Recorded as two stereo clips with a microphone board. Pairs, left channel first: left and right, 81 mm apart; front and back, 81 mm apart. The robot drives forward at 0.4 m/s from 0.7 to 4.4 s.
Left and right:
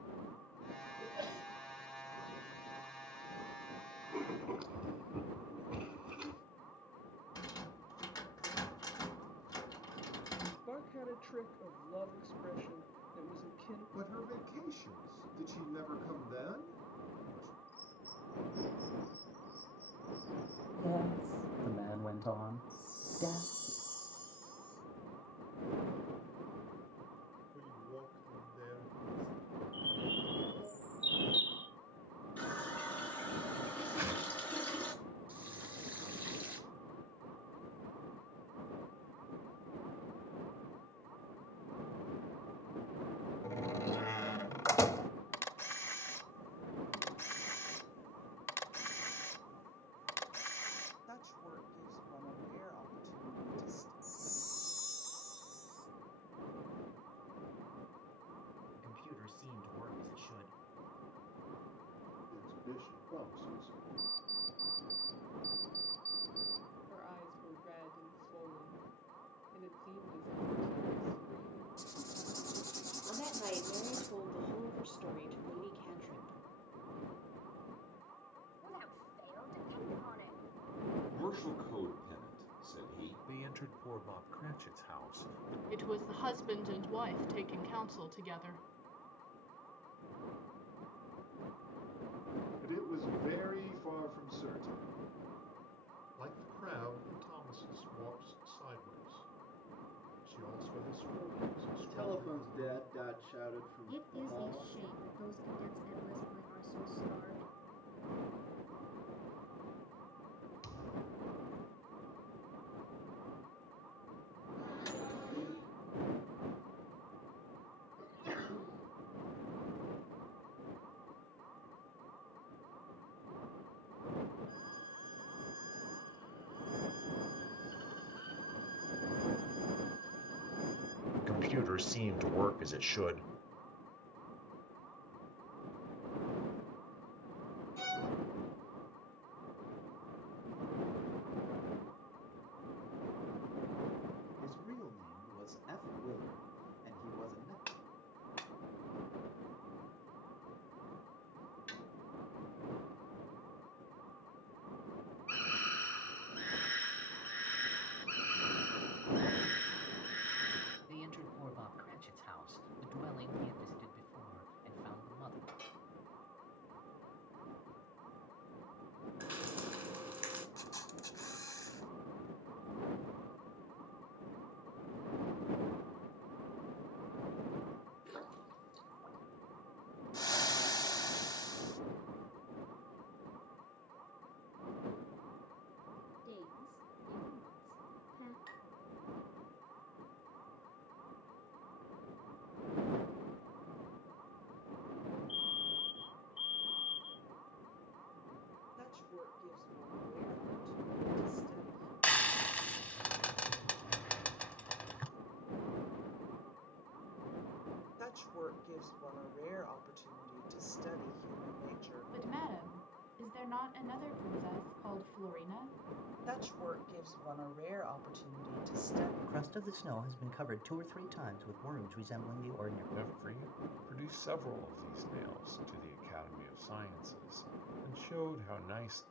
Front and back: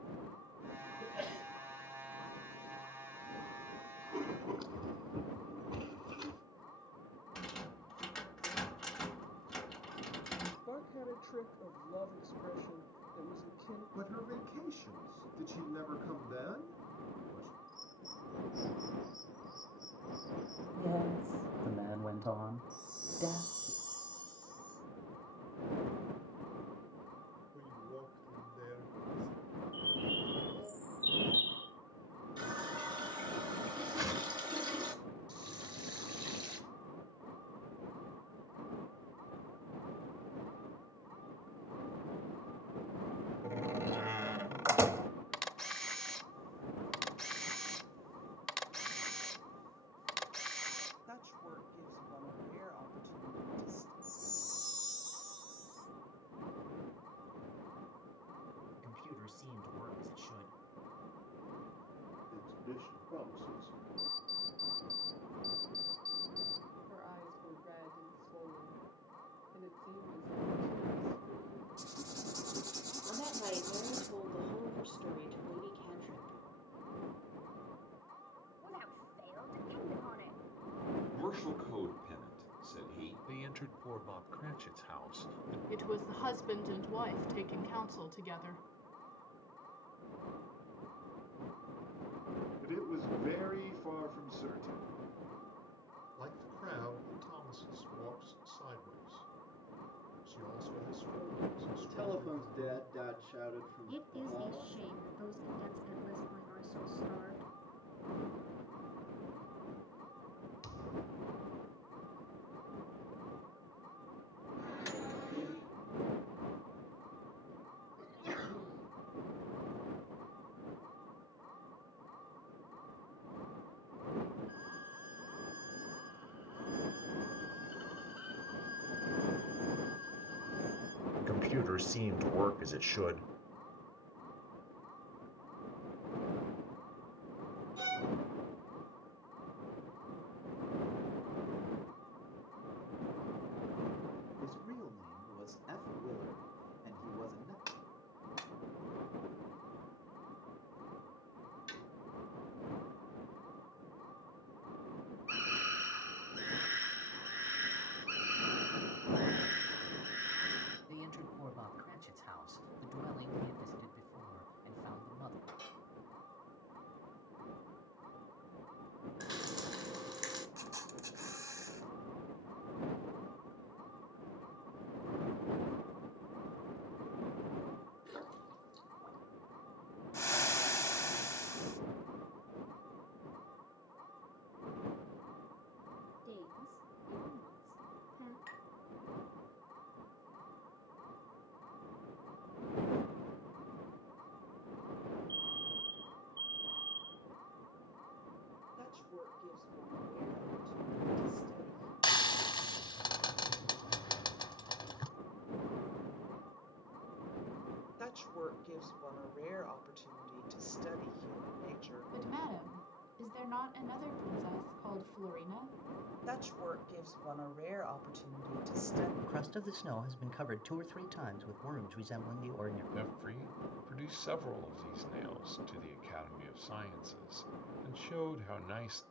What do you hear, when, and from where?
1.0 s a sneeze: 115° right, 2.5 m
4.1 s writing: 165° right, 3 m
7.3 s a rattle: 85° left, 1.7 m
10.7 s a woman speaking: 20° left, 1.6 m
13.9 s a man speaking: 140° right, 3 m
17.7 s a bird: 155° right, 2.5 m
20.8 s a man speaking: 135° left, 1.7 m
22.7 s a chime: 155° left, 3.5 m
27.5 s a man speaking: 165° right, 4 m
29.7 s a bird: 120° left, 2 m
32.4 s a running tap: 160° left, 3.5 m
33.9 s a whoosh: 145° right, 1.3 m
35.3 s a running tap: 160° right, 4 m
43.4 s a door slam: 130° left, 1.0 m
45.3 s a camera shutter: 80° left, 0.9 m
51.1 s a woman speaking: 125° left, 1.4 m
54.0 s a chime: 175° right, 3 m
58.8 s a man speaking: 165° right, 2 m
62.3 s a man speaking: 130° left, 4.5 m
64.0 s an alarm clock: 160° left, 1.2 m
66.9 s a woman speaking: straight behind, 1.6 m
71.8 s writing: 140° left, 4.5 m
73.1 s a woman speaking: 170° left, 8 m
78.6 s a woman speaking: 130° left, 2 m
81.1 s a man speaking: 105° left, 2.5 m
83.3 s a man speaking: 70° left, 1.1 m
85.7 s a woman speaking: 5° left, 1.3 m
92.6 s a man speaking: 130° left, 3.5 m
96.2 s a man speaking: 165° right, 4 m
101.8 s a man speaking: 155° left, 6 m
103.9 s a woman speaking: 105° left, 3.5 m
110.6 s a thud: 45° left, 0.7 m
114.6 s a microwave: 130° left, 4.5 m
118.0 s a sneeze: 150° right, 2.5 m
124.5 s a violin: 115° left, 4 m
131.2 s a man speaking: 170° right, 1.3 m
137.8 s a violin: 145° left, 4 m
144.4 s a man speaking: 140° left, 3 m
147.7 s a clap: 155° left, 2.5 m
151.7 s tapping: 160° left, 4.5 m
155.3 s a scream: 140° left, 1.5 m
160.9 s a man speaking: 155° left, 1.8 m
165.5 s a clink: 160° left, 4.5 m
169.2 s dripping: 155° right, 2 m
170.6 s a camera shutter: 135° left, 0.9 m
178.1 s a splash: 170° right, 5 m
180.1 s frying: 55° left, 0.5 m
186.2 s a woman speaking: 135° left, 5 m
188.5 s tapping: 115° left, 2.5 m
195.3 s a fire alarm: 155° right, 3.5 m
198.8 s a woman speaking: straight behind, 5 m
202.0 s frying: 15° left, 0.6 m
208.0 s a woman speaking: 75° left, 1.6 m
212.1 s a woman speaking: 160° right, 2.5 m
216.3 s a woman speaking: 150° right, 1.8 m
219.2 s a man speaking: 120° right, 1.2 m
222.9 s a man speaking: 115° right, 1.0 m